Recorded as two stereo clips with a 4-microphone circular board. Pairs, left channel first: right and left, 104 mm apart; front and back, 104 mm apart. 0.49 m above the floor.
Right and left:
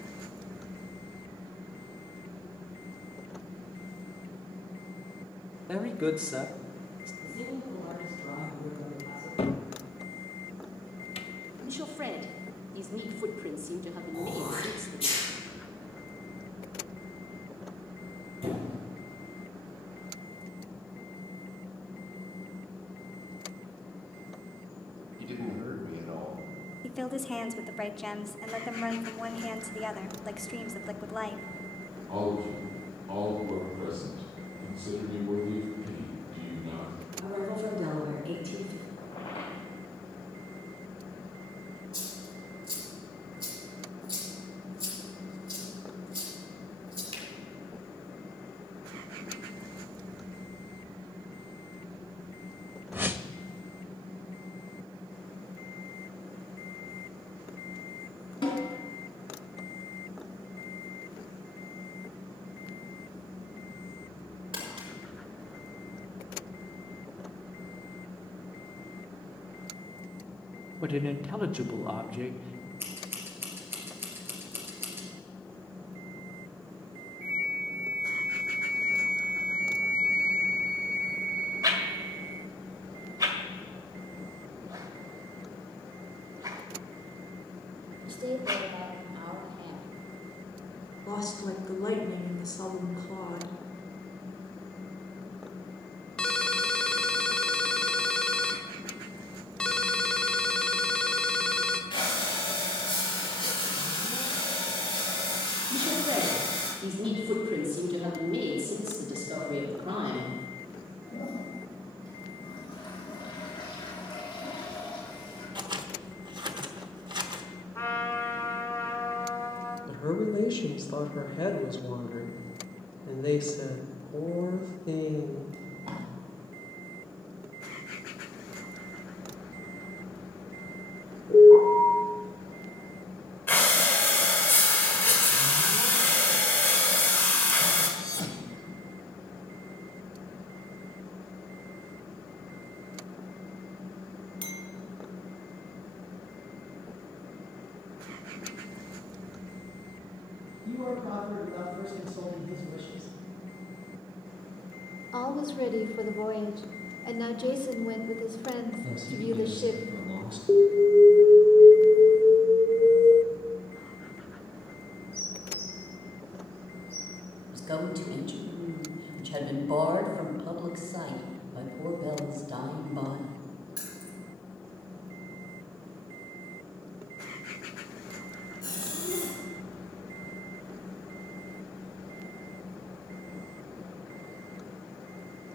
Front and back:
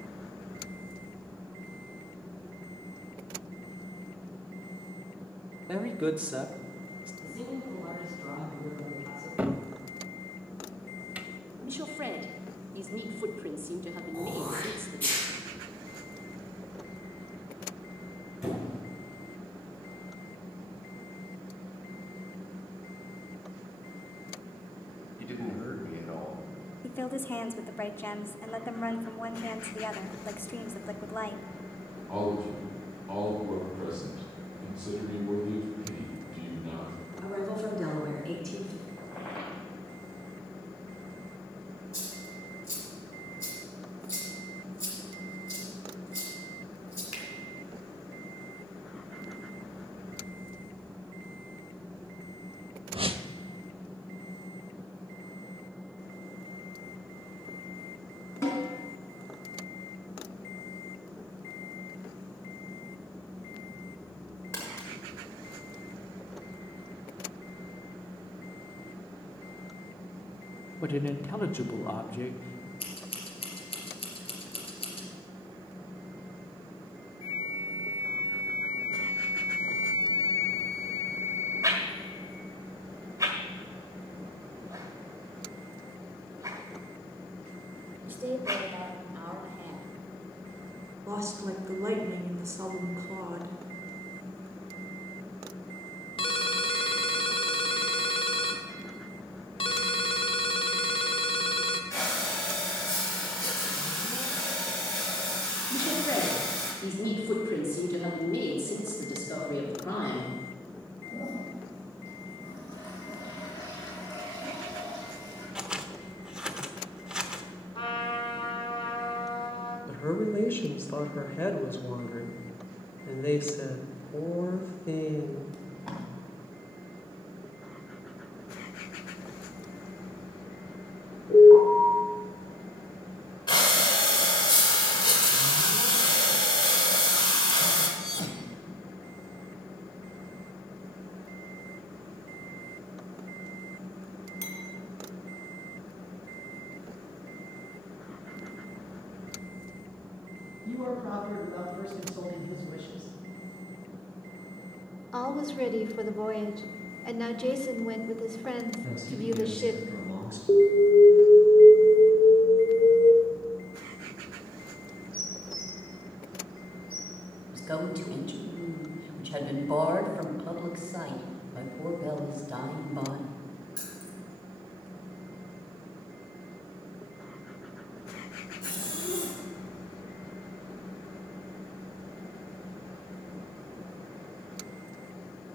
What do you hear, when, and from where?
5.7 s a man speaking: 135° left, 0.8 m
7.2 s a man speaking: 90° right, 5 m
9.4 s a cupboard door: 105° right, 0.6 m
11.6 s a woman speaking: 130° left, 1.1 m
14.1 s throat clearing: 75° right, 6 m
18.4 s a squeak: 95° left, 4.5 m
25.2 s a man speaking: 70° left, 2.0 m
26.8 s a woman speaking: 5° right, 0.7 m
32.1 s a man speaking: 100° left, 2.5 m
37.2 s a woman speaking: 85° left, 5.5 m
39.0 s a squeak: 85° right, 7.5 m
41.9 s a dropped coin: 60° left, 5 m
47.1 s a finger snap: 100° left, 3.5 m
52.9 s a whoosh: 155° left, 0.6 m
58.4 s a snare drum: 60° right, 3 m
64.5 s crumpling: 65° left, 6.5 m
70.8 s a man speaking: 30° left, 0.9 m
72.8 s scissors: 25° left, 2.5 m
77.2 s a flute: 15° left, 0.9 m
81.6 s a whoosh: 125° left, 1.7 m
88.1 s a woman speaking: 115° left, 2.0 m
91.1 s a woman speaking: 125° right, 1.9 m
96.2 s a ringtone: 10° right, 1.0 m
101.9 s breathing: 60° right, 7 m
105.7 s a woman speaking: 65° left, 6 m
111.1 s a toilet flushing: 60° right, 6.5 m
115.5 s scissors: 100° left, 0.8 m
117.8 s a trumpet: 30° right, 1.5 m
119.9 s a woman speaking: 65° right, 1.5 m
125.5 s tape being pulled: 85° left, 2.5 m
131.3 s an alarm: 85° right, 6.5 m
133.5 s breathing: 25° right, 1.8 m
138.0 s a thud: 45° right, 1.2 m
144.4 s a clink: 120° left, 1.3 m
150.7 s a man speaking: 105° left, 4 m
155.1 s a woman speaking: 80° right, 1.0 m
158.8 s a man speaking: 115° left, 3.5 m
160.5 s an alarm: 5° right, 1.9 m
165.1 s dishes clattering: 85° right, 7 m
167.5 s a woman speaking: 105° left, 2.5 m
173.8 s keys jangling: 45° left, 4 m
178.6 s a zipper: 45° right, 5.5 m